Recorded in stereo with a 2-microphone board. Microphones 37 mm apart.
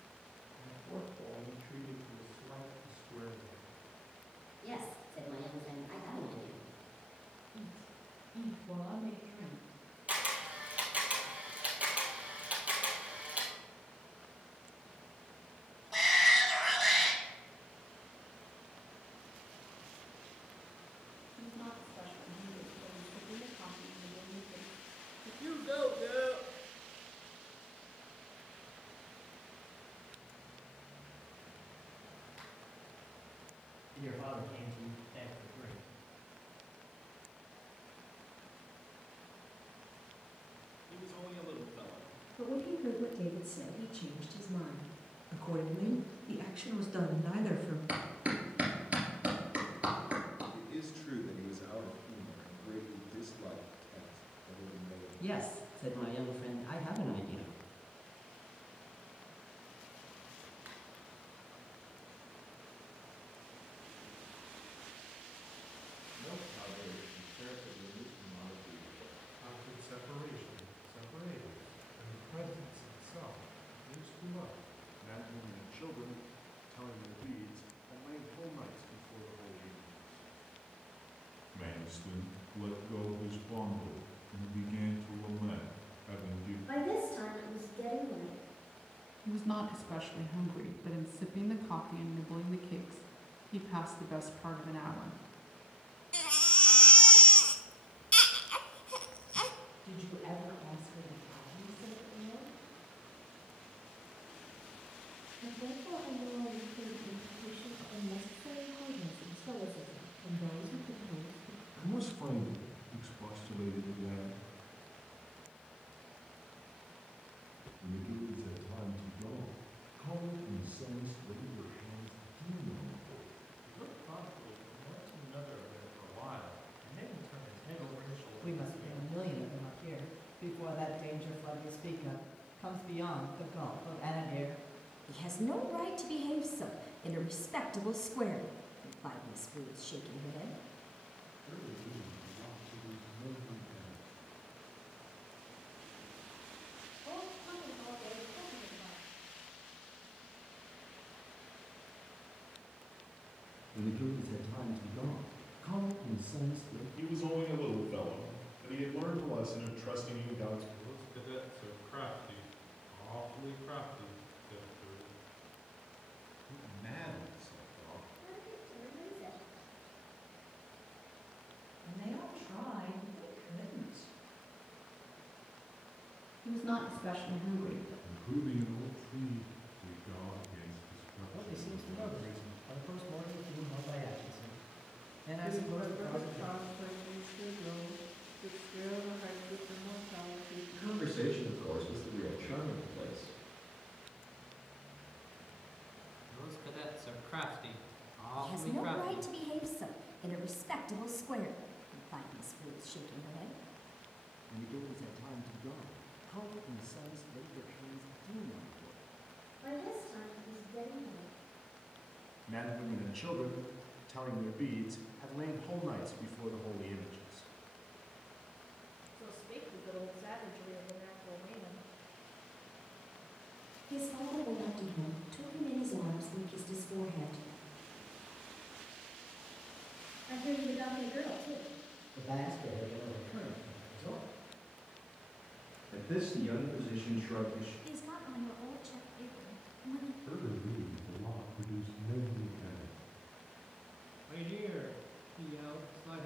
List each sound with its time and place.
0.6 s a man speaking: 15° right (ahead or behind), 3.5 m; by 3.7 s 35° right (ahead or behind), 1.7 m
4.6 s a woman speaking: 10° left (ahead or behind), 3 m
7.5 s a woman speaking: 35° right (ahead or behind), 1.9 m
10.1 s a camera shutter: 35° right (ahead or behind), 1.8 m
15.9 s a shout: 5° right (ahead or behind), 1.3 m
21.4 s a woman speaking: 5° right (ahead or behind), 4.5 m
25.4 s a child speaking: 5° right (ahead or behind), 1.3 m
32.4 s a finger snap: centre (ahead or behind), 3.5 m
34.0 s a man speaking: centre (ahead or behind), 4.5 m
40.9 s a man speaking: 10° left (ahead or behind), 1.9 m
42.4 s a woman speaking: 20° left (ahead or behind), 1.6 m
45.3 s a woman speaking: 20° right (ahead or behind), 1.7 m
47.9 s a clap: 35° right (ahead or behind), 2.5 m
50.5 s a man speaking: 10° left (ahead or behind), 2 m
55.2 s a woman speaking: 30° left (ahead or behind), 1.8 m
60.6 s a finger snap: 55° right (ahead or behind), 1.9 m
66.2 s a man speaking: 5° left (ahead or behind), 2 m
69.4 s a man speaking: 35° right (ahead or behind), 2 m
75.0 s a man speaking: 30° left (ahead or behind), 1.3 m
81.5 s a man speaking: centre (ahead or behind), 1.5 m
86.7 s a woman speaking: 25° left (ahead or behind), 2.5 m
89.2 s a woman speaking: centre (ahead or behind), 1.0 m
96.1 s a baby crying: 35° left (ahead or behind), 0.5 m
99.8 s a woman speaking: 20° right (ahead or behind), 2.5 m
105.4 s a woman speaking: 35° right (ahead or behind), 1.4 m
111.8 s a man speaking: centre (ahead or behind), 1.9 m
117.8 s a man speaking: 45° right (ahead or behind), 2 m
123.7 s a man speaking: 25° right (ahead or behind), 1.7 m
128.4 s a woman speaking: 40° left (ahead or behind), 1.8 m
135.1 s a woman speaking: 10° left (ahead or behind), 1.2 m
141.5 s a man speaking: 10° left (ahead or behind), 3 m
147.0 s a woman speaking: 20° left (ahead or behind), 3.5 m
153.7 s a man speaking: 40° right (ahead or behind), 1.8 m
156.9 s a man speaking: 5° right (ahead or behind), 4.5 m
160.8 s a man speaking: 25° left (ahead or behind), 1.9 m
166.5 s a man speaking: 10° left (ahead or behind), 2 m
168.2 s a woman speaking: 25° right (ahead or behind), 3.5 m
171.8 s a woman speaking: 20° right (ahead or behind), 2.5 m
176.4 s a woman speaking: 30° left (ahead or behind), 3 m
178.0 s a man speaking: 30° left (ahead or behind), 3 m
181.3 s a man speaking: 15° right (ahead or behind), 1.5 m
185.4 s a woman speaking: 55° right (ahead or behind), 1.9 m
190.7 s a man speaking: centre (ahead or behind), 3 m
196.3 s a man speaking: centre (ahead or behind), 1.3 m
198.4 s a woman speaking: 5° left (ahead or behind), 1.0 m
204.5 s a man speaking: 20° left (ahead or behind), 1.1 m
209.6 s a woman speaking: centre (ahead or behind), 3.5 m
212.5 s a man speaking: centre (ahead or behind), 1.4 m
219.2 s a woman speaking: 30° left (ahead or behind), 3.5 m
223.9 s a woman speaking: 10° left (ahead or behind), 3.5 m
230.3 s a woman speaking: 20° left (ahead or behind), 3.5 m
232.2 s a man speaking: centre (ahead or behind), 4 m
235.9 s a man speaking: 20° right (ahead or behind), 2.5 m
237.8 s a woman speaking: 10° right (ahead or behind), 1.7 m
240.3 s a man speaking: 25° left (ahead or behind), 1.8 m
244.3 s a man speaking: 40° right (ahead or behind), 1.5 m